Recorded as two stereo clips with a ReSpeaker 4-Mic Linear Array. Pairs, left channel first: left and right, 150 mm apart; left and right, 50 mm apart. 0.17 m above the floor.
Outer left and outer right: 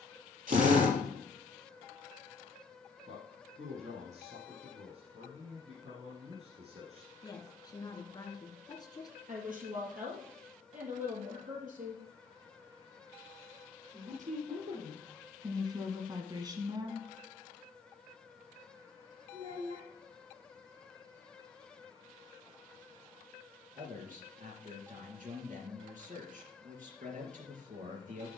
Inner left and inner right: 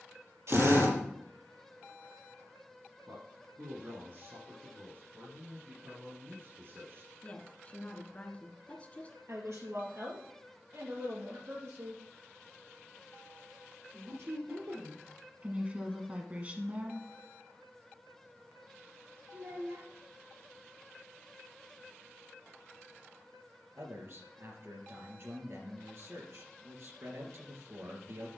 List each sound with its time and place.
0.5 s a drill: 65° right (ahead or behind), 5 m
3.1 s a man speaking: 50° right (ahead or behind), 4 m
7.2 s a woman speaking: 30° left (ahead or behind), 2 m
9.3 s a woman speaking: 65° right (ahead or behind), 3 m
13.9 s a woman speaking: 60° right (ahead or behind), 4 m
15.4 s a woman speaking: 30° right (ahead or behind), 1.1 m
19.3 s a child speaking: 50° right (ahead or behind), 3 m
23.8 s a man speaking: 60° right (ahead or behind), 3.5 m